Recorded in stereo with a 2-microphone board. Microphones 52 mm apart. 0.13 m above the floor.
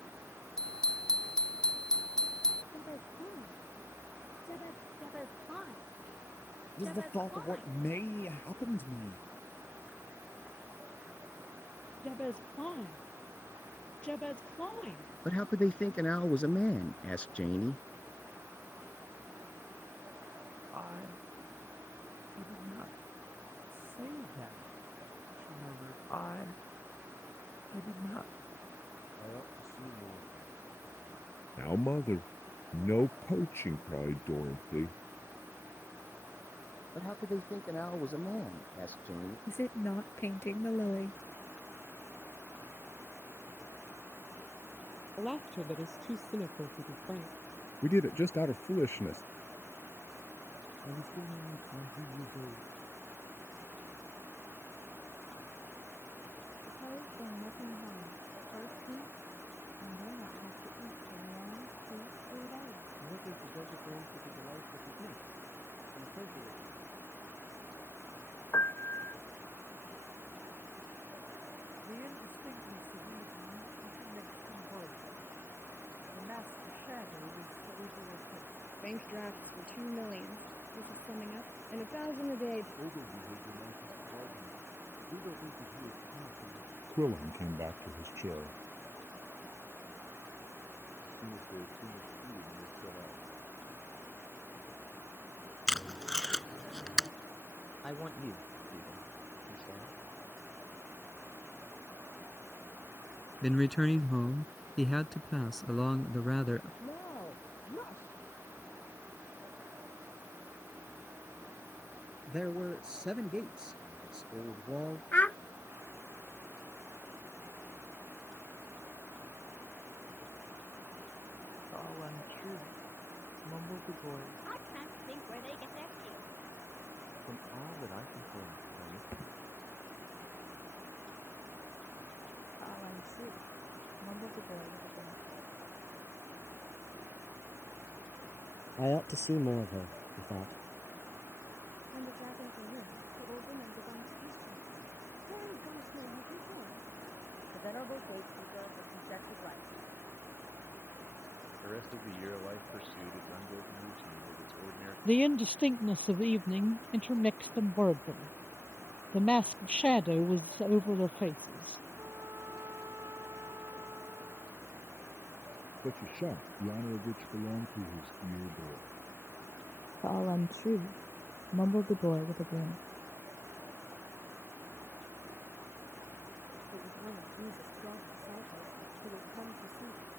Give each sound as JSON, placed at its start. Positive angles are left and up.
{"t": 0.6, "sound": "a bicycle bell", "side_deg": 10}
{"t": 2.7, "sound": "a woman speaking", "side_deg": 65}
{"t": 5.0, "sound": "a woman speaking", "side_deg": -5}
{"t": 6.8, "sound": "a man speaking", "side_deg": 50}
{"t": 12.0, "sound": "a woman speaking", "side_deg": 25}
{"t": 15.2, "sound": "a man speaking", "side_deg": 25}
{"t": 20.7, "sound": "a woman speaking", "side_deg": -45}
{"t": 26.1, "sound": "a woman speaking", "side_deg": 45}
{"t": 29.2, "sound": "a man speaking", "side_deg": 75}
{"t": 31.6, "sound": "a man speaking", "side_deg": 55}
{"t": 37.0, "sound": "a man speaking", "side_deg": 35}
{"t": 39.5, "sound": "a woman speaking", "side_deg": 50}
{"t": 45.2, "sound": "a woman speaking", "side_deg": 10}
{"t": 47.8, "sound": "a man speaking", "side_deg": 55}
{"t": 50.8, "sound": "a man speaking", "side_deg": 70}
{"t": 56.7, "sound": "a woman speaking", "side_deg": 40}
{"t": 63.0, "sound": "a man speaking", "side_deg": 35}
{"t": 68.5, "sound": "a piano", "side_deg": 50}
{"t": 71.8, "sound": "a man speaking", "side_deg": -40}
{"t": 78.8, "sound": "a woman speaking", "side_deg": 20}
{"t": 82.8, "sound": "a man speaking", "side_deg": -85}
{"t": 86.9, "sound": "a man speaking", "side_deg": -60}
{"t": 91.0, "sound": "a man speaking", "side_deg": 60}
{"t": 95.7, "sound": "tape being pulled", "side_deg": 10}
{"t": 97.8, "sound": "a man speaking", "side_deg": 15}
{"t": 103.4, "sound": "a man speaking", "side_deg": 0}
{"t": 106.8, "sound": "a woman speaking", "side_deg": 70}
{"t": 112.3, "sound": "a man speaking", "side_deg": -10}
{"t": 115.1, "sound": "a child speaking", "side_deg": 35}
{"t": 121.7, "sound": "a woman speaking", "side_deg": 40}
{"t": 124.5, "sound": "a woman speaking", "side_deg": 20}
{"t": 127.3, "sound": "a man speaking", "side_deg": 50}
{"t": 129.1, "sound": "a thud", "side_deg": 50}
{"t": 132.6, "sound": "a woman speaking", "side_deg": 80}
{"t": 138.8, "sound": "a man speaking", "side_deg": 55}
{"t": 141.9, "sound": "a woman speaking", "side_deg": -85}
{"t": 147.5, "sound": "a woman speaking", "side_deg": 75}
{"t": 151.6, "sound": "a man speaking", "side_deg": -20}
{"t": 155.1, "sound": "a man speaking", "side_deg": 25}
{"t": 162.0, "sound": "a trumpet", "side_deg": -70}
{"t": 165.8, "sound": "a man speaking", "side_deg": 20}
{"t": 170.0, "sound": "a woman speaking", "side_deg": 60}
{"t": 176.7, "sound": "a woman speaking", "side_deg": -85}